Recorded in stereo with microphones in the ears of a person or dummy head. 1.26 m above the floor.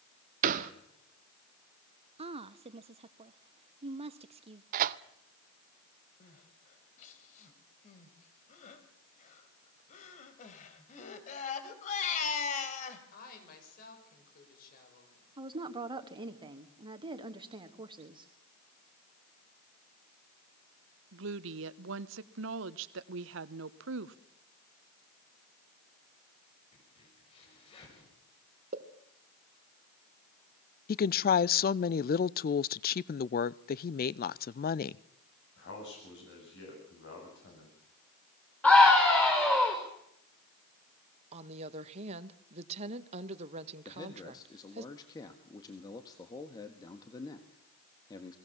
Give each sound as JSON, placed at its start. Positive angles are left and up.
{"t": 0.4, "sound": "a thud", "side_deg": -45, "distance_m": 1.1}
{"t": 2.2, "sound": "a woman speaking", "side_deg": -35, "distance_m": 0.7}
{"t": 4.7, "sound": "tearing paper", "side_deg": -45, "distance_m": 0.6}
{"t": 6.2, "sound": "crying", "side_deg": 45, "distance_m": 3.5}
{"t": 13.1, "sound": "a woman speaking", "side_deg": 55, "distance_m": 7.0}
{"t": 15.4, "sound": "a woman speaking", "side_deg": -30, "distance_m": 1.4}
{"t": 21.1, "sound": "a woman speaking", "side_deg": -70, "distance_m": 1.0}
{"t": 26.7, "sound": "a crack", "side_deg": 35, "distance_m": 7.0}
{"t": 28.7, "sound": "a pop", "side_deg": -40, "distance_m": 1.6}
{"t": 30.9, "sound": "a woman speaking", "side_deg": 45, "distance_m": 0.5}
{"t": 35.6, "sound": "a man speaking", "side_deg": 70, "distance_m": 7.0}
{"t": 38.6, "sound": "a scream", "side_deg": 5, "distance_m": 4.5}
{"t": 41.3, "sound": "a woman speaking", "side_deg": -35, "distance_m": 1.4}
{"t": 43.9, "sound": "a man speaking", "side_deg": 15, "distance_m": 1.6}